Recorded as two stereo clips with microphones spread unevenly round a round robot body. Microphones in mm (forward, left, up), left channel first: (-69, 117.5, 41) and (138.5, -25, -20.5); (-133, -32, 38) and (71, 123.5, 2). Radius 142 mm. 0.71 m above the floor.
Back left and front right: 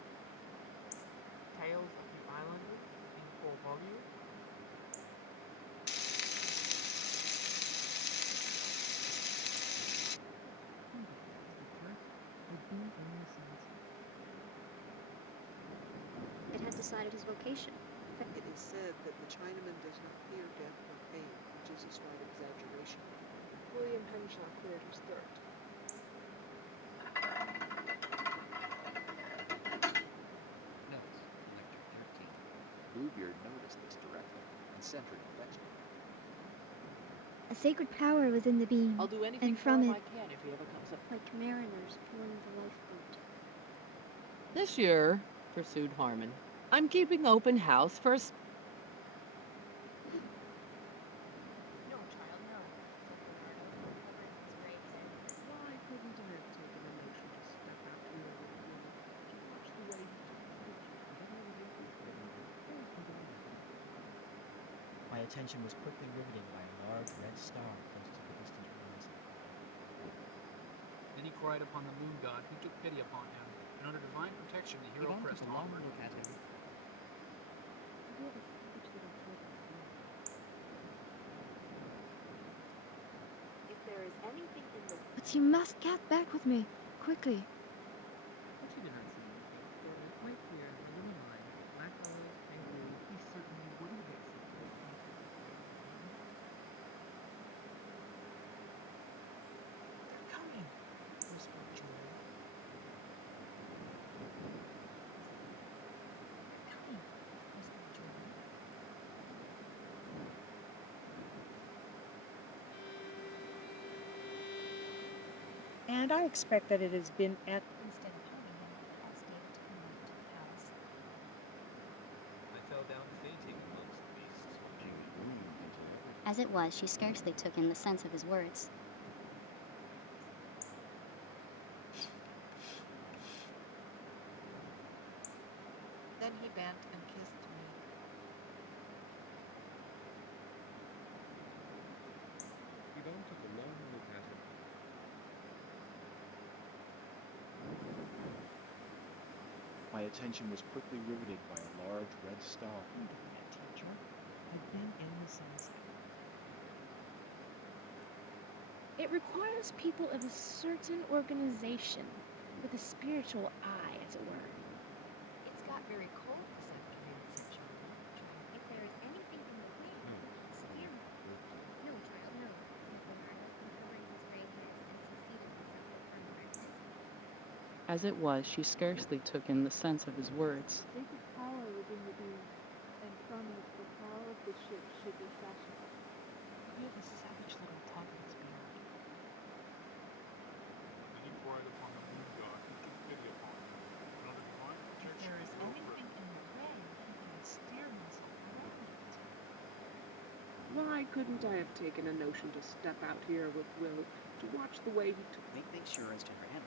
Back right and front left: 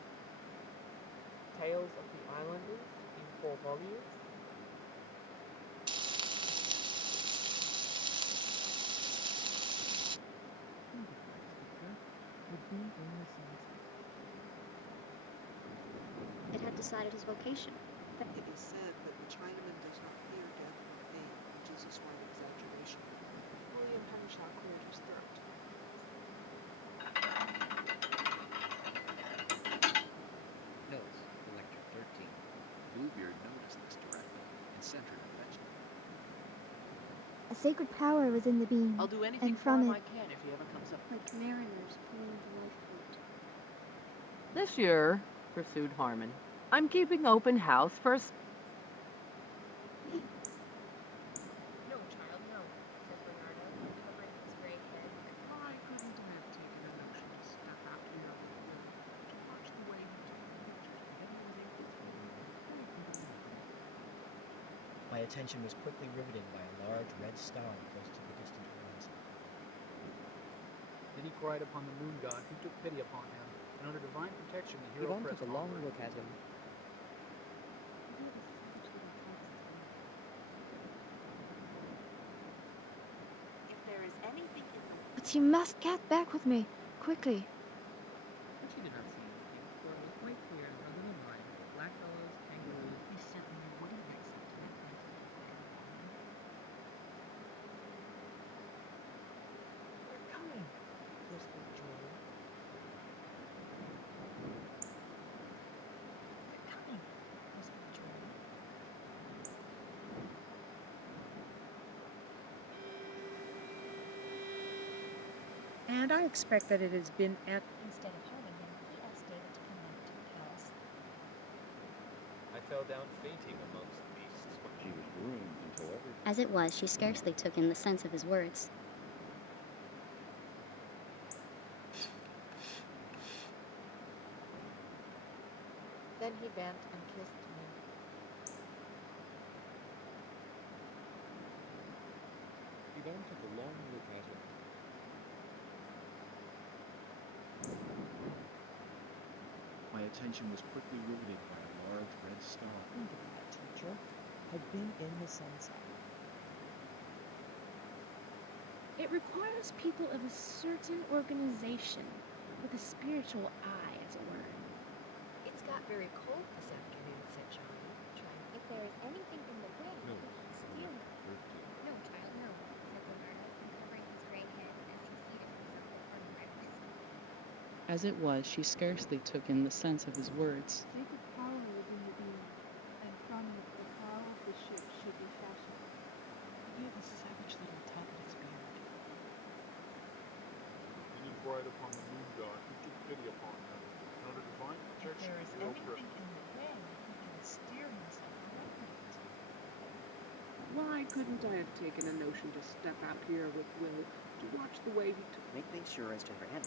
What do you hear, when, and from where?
1.5 s a woman speaking: 150° left
5.9 s frying: 95° left
10.9 s a woman speaking: 80° right
16.5 s a woman speaking: 85° right
18.3 s a woman speaking: 10° left
23.7 s a woman speaking: 15° left
27.0 s a rattle: 125° right
30.9 s a man speaking: 170° left
32.9 s a man speaking: 30° left
37.5 s a woman speaking: 30° right
39.0 s a woman speaking: 95° right
41.1 s a woman speaking: 5° right
44.5 s a woman speaking: 50° right
50.0 s a whoosh: 150° left
51.9 s a woman speaking: 175° left
55.4 s a woman speaking: 150° right
61.1 s a man speaking: 155° right
65.1 s a man speaking: 165° left
71.2 s a man speaking: 45° right
75.0 s a man speaking: 140° left
78.1 s a woman speaking: 105° right
83.7 s a woman speaking: 125° right
85.2 s a woman speaking: 110° left
88.6 s a man speaking: 170° right
93.1 s a woman speaking: 130° right
100.1 s a woman speaking: 60° right
106.5 s a woman speaking: 170° right
112.7 s a violin: 95° left
115.9 s a woman speaking: 75° left
117.8 s a woman speaking: 150° left
122.5 s a man speaking: 120° left
124.8 s a man speaking: 135° left
126.2 s a woman speaking: 170° left
131.9 s a splash: 130° left
136.2 s a woman speaking: 65° right
142.9 s a man speaking: 100° left
149.9 s a man speaking: 40° left
152.9 s a woman speaking: 140° left
159.0 s a woman speaking: straight ahead
165.4 s a woman speaking: 175° right
168.5 s a woman speaking: 110° left
170.0 s a man speaking: straight behind
171.8 s a woman speaking: 160° right
177.9 s a woman speaking: 30° left
180.8 s a woman speaking: 120° right
186.7 s a woman speaking: 165° left
191.1 s a man speaking: 140° left
195.0 s a woman speaking: 85° right
200.7 s a woman speaking: 5° right
205.5 s a man speaking: 135° left